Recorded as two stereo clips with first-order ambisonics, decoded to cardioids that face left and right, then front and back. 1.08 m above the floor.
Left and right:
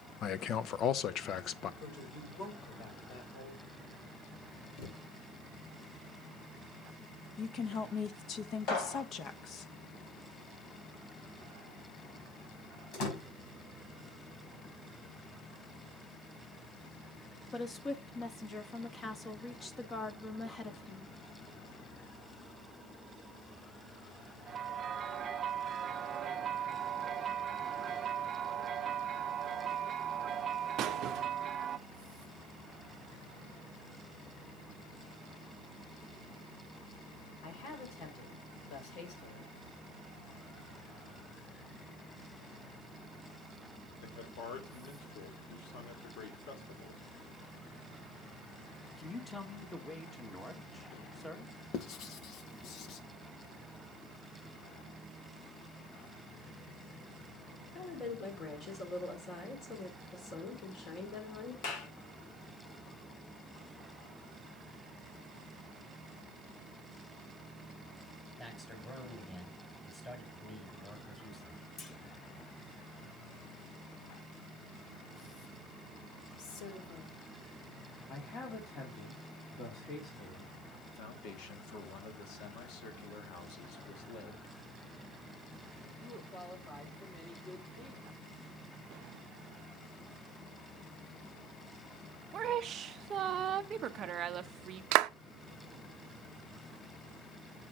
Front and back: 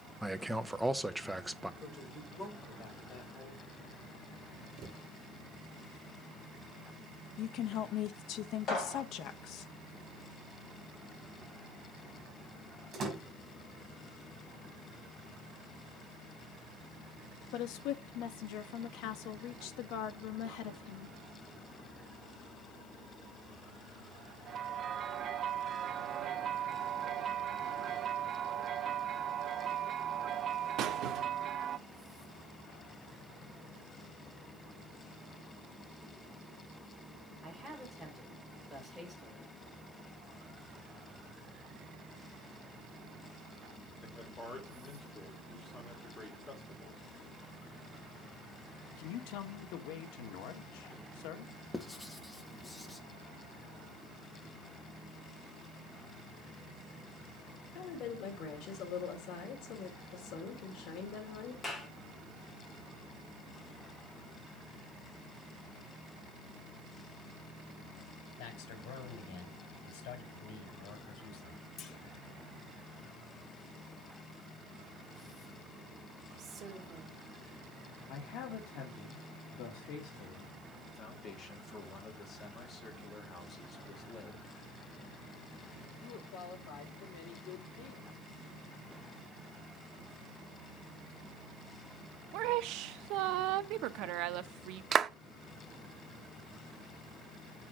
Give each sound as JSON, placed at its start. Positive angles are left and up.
{"t": 0.2, "sound": "a man speaking", "azimuth_deg": 90, "distance_m": 0.5}
{"t": 1.8, "sound": "a woman speaking", "azimuth_deg": 60, "distance_m": 5.5}
{"t": 4.8, "sound": "a thud", "azimuth_deg": 120, "distance_m": 3.5}
{"t": 7.4, "sound": "a woman speaking", "azimuth_deg": 40, "distance_m": 0.9}
{"t": 8.7, "sound": "a gunshot", "azimuth_deg": 60, "distance_m": 5.0}
{"t": 12.9, "sound": "a door slam", "azimuth_deg": 115, "distance_m": 5.5}
{"t": 17.5, "sound": "a woman speaking", "azimuth_deg": 20, "distance_m": 1.2}
{"t": 24.5, "sound": "a bell", "azimuth_deg": -135, "distance_m": 0.6}
{"t": 30.8, "sound": "a squeak", "azimuth_deg": -135, "distance_m": 0.9}
{"t": 37.4, "sound": "a man speaking", "azimuth_deg": 95, "distance_m": 5.0}
{"t": 44.0, "sound": "a man speaking", "azimuth_deg": 70, "distance_m": 3.0}
{"t": 49.0, "sound": "a man speaking", "azimuth_deg": 5, "distance_m": 1.4}
{"t": 51.7, "sound": "writing", "azimuth_deg": 75, "distance_m": 1.0}
{"t": 57.8, "sound": "a woman speaking", "azimuth_deg": 40, "distance_m": 3.0}
{"t": 61.6, "sound": "a clap", "azimuth_deg": 80, "distance_m": 3.0}
{"t": 68.4, "sound": "a man speaking", "azimuth_deg": 10, "distance_m": 4.0}
{"t": 71.8, "sound": "a clunk", "azimuth_deg": 35, "distance_m": 1.3}
{"t": 76.4, "sound": "a woman speaking", "azimuth_deg": 115, "distance_m": 2.5}
{"t": 78.1, "sound": "a man speaking", "azimuth_deg": 35, "distance_m": 2.0}
{"t": 81.0, "sound": "a man speaking", "azimuth_deg": 65, "distance_m": 2.5}
{"t": 86.0, "sound": "a woman speaking", "azimuth_deg": 30, "distance_m": 3.0}
{"t": 92.3, "sound": "a woman speaking", "azimuth_deg": -145, "distance_m": 0.7}
{"t": 94.9, "sound": "a clap", "azimuth_deg": -115, "distance_m": 0.6}